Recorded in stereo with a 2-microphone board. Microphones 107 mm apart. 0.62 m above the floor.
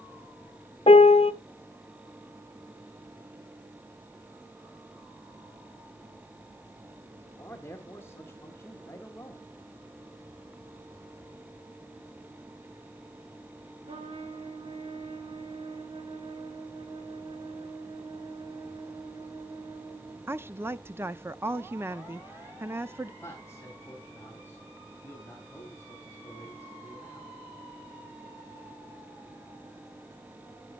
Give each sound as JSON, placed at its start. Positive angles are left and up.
{"t": 0.9, "sound": "a piano", "side_deg": 70, "distance_m": 0.6}
{"t": 7.3, "sound": "a man speaking", "side_deg": 20, "distance_m": 1.8}
{"t": 13.8, "sound": "a trumpet", "side_deg": -55, "distance_m": 2.5}
{"t": 20.3, "sound": "a woman speaking", "side_deg": -20, "distance_m": 0.5}
{"t": 23.2, "sound": "a man speaking", "side_deg": 20, "distance_m": 4.5}